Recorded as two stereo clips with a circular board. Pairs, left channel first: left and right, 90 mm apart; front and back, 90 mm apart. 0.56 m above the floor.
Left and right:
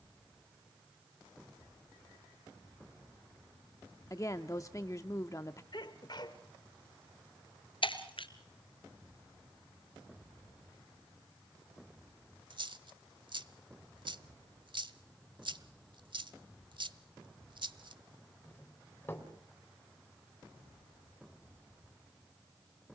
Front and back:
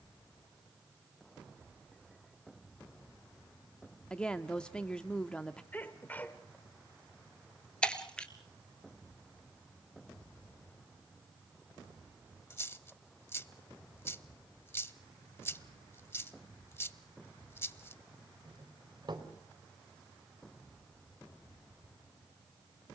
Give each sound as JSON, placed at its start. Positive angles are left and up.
{"t": 4.1, "sound": "a woman speaking", "azimuth_deg": 75, "distance_m": 0.8}
{"t": 5.7, "sound": "a sneeze", "azimuth_deg": 70, "distance_m": 1.9}
{"t": 7.8, "sound": "breaking glass", "azimuth_deg": 80, "distance_m": 1.5}
{"t": 12.5, "sound": "a dropped coin", "azimuth_deg": -60, "distance_m": 0.7}
{"t": 18.4, "sound": "a doorbell", "azimuth_deg": 155, "distance_m": 3.0}